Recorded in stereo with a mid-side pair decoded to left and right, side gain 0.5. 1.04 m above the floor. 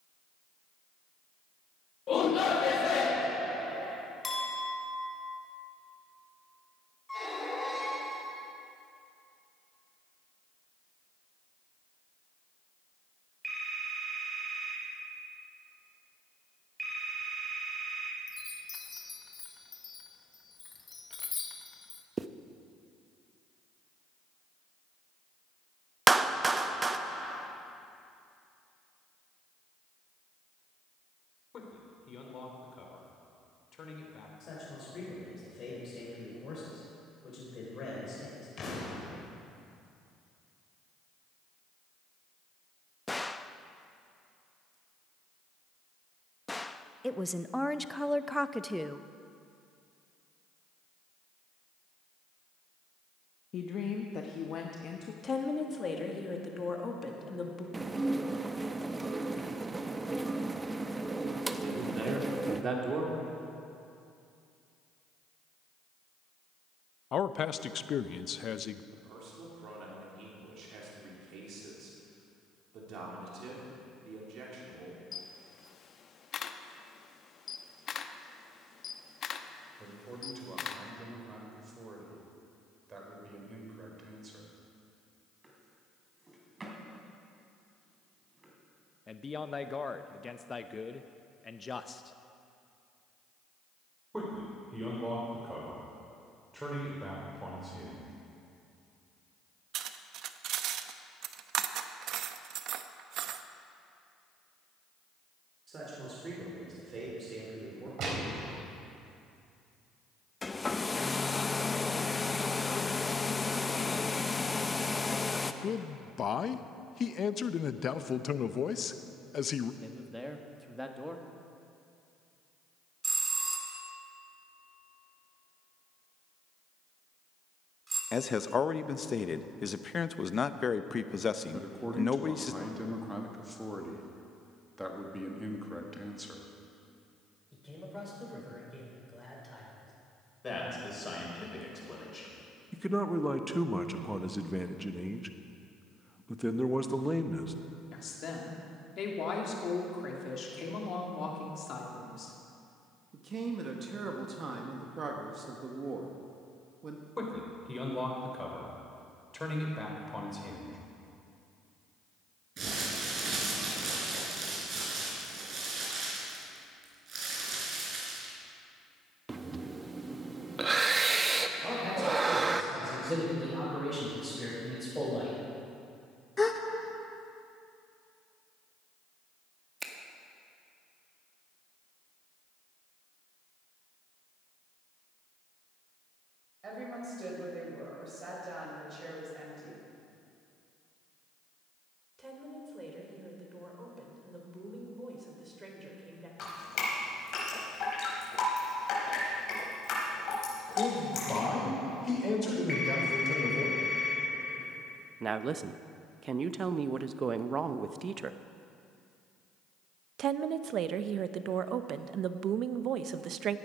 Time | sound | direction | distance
2.1 | a shout | 55° left | 2.5 m
4.2 | a clink | 30° left | 3 m
7.1 | a squeak | 10° left | 2 m
13.4 | a phone ringing | 10° right | 4 m
18.3 | a chime | 30° left | 1.4 m
22.2 | a zipper | 35° right | 0.6 m
26.1 | a clap | 25° right | 0.7 m
31.5 | a man speaking | 55° left | 3 m
34.4 | a man speaking | 50° left | 4.5 m
38.6 | an explosion | 45° left | 3 m
43.1 | a gunshot | 15° left | 0.6 m
47.0 | a woman speaking | straight ahead | 0.6 m
53.5 | a woman speaking | 55° left | 1.0 m
55.2 | a woman speaking | 35° left | 2 m
57.7 | dishes clattering | 25° right | 0.7 m
61.6 | a man speaking | 45° right | 3 m
67.1 | a man speaking | 55° left | 0.6 m
68.9 | a man speaking | 65° right | 3 m
75.1 | a camera shutter | 50° left | 0.8 m
79.8 | a man speaking | 35° right | 4 m
85.4 | a drawer | 25° right | 3 m
89.1 | a man speaking | 30° left | 0.6 m
94.1 | a man speaking | 10° right | 3 m
99.7 | cutlery clinking | 70° right | 0.7 m
105.7 | a man speaking | 40° right | 3.5 m
108.0 | a gunshot | 65° right | 4.5 m
110.4 | a hair dryer | 20° left | 0.7 m
115.6 | a man speaking | 50° left | 0.7 m
119.8 | a man speaking | straight ahead | 1.5 m
123.0 | a bell | 20° right | 2.5 m
128.1 | a man speaking | 40° left | 0.6 m
131.5 | a man speaking | straight ahead | 1.6 m
137.5 | a man speaking | 10° left | 5 m
140.4 | a man speaking | 30° left | 5.5 m
142.7 | a man speaking | 5° right | 1.0 m
147.9 | a woman speaking | 55° left | 2.5 m
153.1 | a man speaking | 45° right | 1.4 m
157.2 | a man speaking | 15° left | 3.5 m
162.6 | crumpling | 50° right | 4.5 m
169.3 | breathing | 25° right | 0.8 m
171.6 | a man speaking | 5° right | 5 m
176.4 | a gasp | 20° left | 1.2 m
179.8 | a finger snap | 20° right | 1.6 m
186.6 | a woman speaking | 40° right | 5 m
192.2 | a woman speaking | 20° right | 4 m
196.4 | dripping | 60° left | 4.5 m
200.8 | a man speaking | 35° left | 5 m
202.7 | a phone ringing | 20° left | 5 m
205.2 | a woman speaking | 40° right | 0.7 m
210.2 | a woman speaking | 65° right | 0.6 m